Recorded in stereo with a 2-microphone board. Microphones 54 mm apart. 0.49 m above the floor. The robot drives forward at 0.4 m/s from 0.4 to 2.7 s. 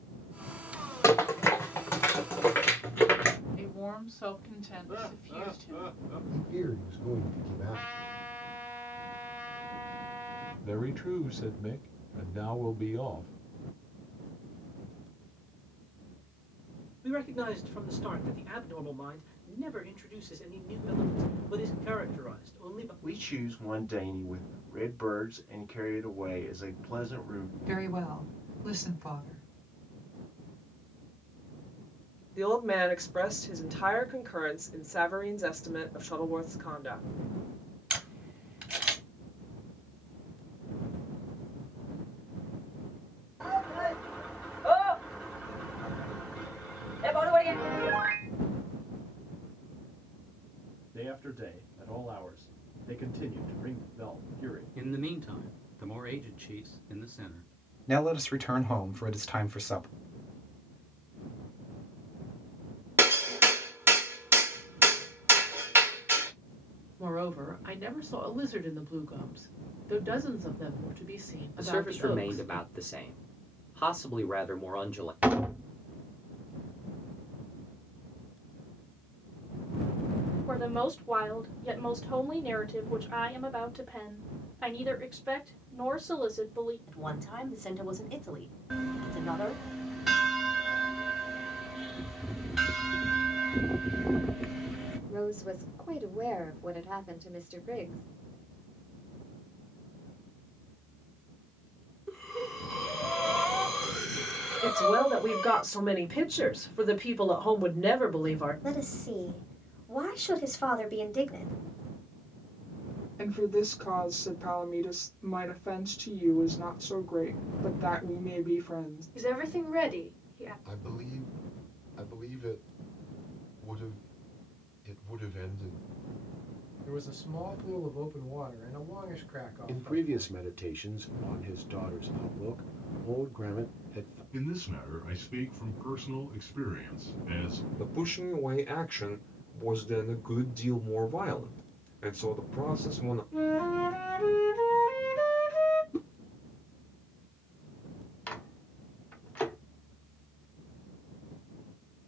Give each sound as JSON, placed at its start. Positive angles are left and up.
{"t": 1.0, "sound": "a rattle", "side_deg": 70, "distance_m": 0.8}
{"t": 3.6, "sound": "a woman speaking", "side_deg": 20, "distance_m": 0.8}
{"t": 4.9, "sound": "laughter", "side_deg": -35, "distance_m": 1.4}
{"t": 6.3, "sound": "a man speaking", "side_deg": -10, "distance_m": 2.0}
{"t": 7.7, "sound": "a trumpet", "side_deg": -25, "distance_m": 0.7}
{"t": 10.6, "sound": "a man speaking", "side_deg": 10, "distance_m": 0.7}
{"t": 17.0, "sound": "a man speaking", "side_deg": -10, "distance_m": 0.9}
{"t": 23.0, "sound": "a man speaking", "side_deg": -15, "distance_m": 1.2}
{"t": 27.7, "sound": "a woman speaking", "side_deg": -25, "distance_m": 1.8}
{"t": 32.4, "sound": "a woman speaking", "side_deg": 0, "distance_m": 0.9}
{"t": 37.9, "sound": "a camera shutter", "side_deg": -20, "distance_m": 1.7}
{"t": 43.4, "sound": "a shout", "side_deg": -5, "distance_m": 1.3}
{"t": 47.5, "sound": "a piano", "side_deg": -25, "distance_m": 0.8}
{"t": 50.9, "sound": "a man speaking", "side_deg": -50, "distance_m": 1.1}
{"t": 54.8, "sound": "a man speaking", "side_deg": -25, "distance_m": 0.8}
{"t": 57.9, "sound": "a man speaking", "side_deg": 10, "distance_m": 0.8}
{"t": 63.0, "sound": "hammering", "side_deg": -45, "distance_m": 0.6}
{"t": 67.0, "sound": "a woman speaking", "side_deg": -40, "distance_m": 1.1}
{"t": 71.6, "sound": "a man speaking", "side_deg": 20, "distance_m": 1.5}
{"t": 75.2, "sound": "a door slam", "side_deg": -25, "distance_m": 0.5}
{"t": 80.5, "sound": "a woman speaking", "side_deg": -10, "distance_m": 0.9}
{"t": 86.9, "sound": "a woman speaking", "side_deg": 10, "distance_m": 1.0}
{"t": 88.7, "sound": "a bell", "side_deg": -5, "distance_m": 0.5}
{"t": 95.1, "sound": "a woman speaking", "side_deg": -20, "distance_m": 0.8}
{"t": 102.1, "sound": "breathing", "side_deg": 5, "distance_m": 0.8}
{"t": 104.6, "sound": "a woman speaking", "side_deg": 5, "distance_m": 1.0}
{"t": 108.6, "sound": "a woman speaking", "side_deg": 5, "distance_m": 1.1}
{"t": 113.2, "sound": "a woman speaking", "side_deg": 15, "distance_m": 1.4}
{"t": 119.2, "sound": "a woman speaking", "side_deg": -20, "distance_m": 1.1}
{"t": 120.7, "sound": "a man speaking", "side_deg": -10, "distance_m": 2.0}
{"t": 126.8, "sound": "a man speaking", "side_deg": -15, "distance_m": 2.0}
{"t": 129.7, "sound": "a man speaking", "side_deg": -40, "distance_m": 0.8}
{"t": 134.3, "sound": "a man speaking", "side_deg": -15, "distance_m": 2.0}
{"t": 137.8, "sound": "a man speaking", "side_deg": 25, "distance_m": 1.6}
{"t": 143.3, "sound": "a flute", "side_deg": 15, "distance_m": 1.3}
{"t": 145.9, "sound": "a whoosh", "side_deg": 35, "distance_m": 1.1}
{"t": 148.3, "sound": "a microwave", "side_deg": 30, "distance_m": 0.6}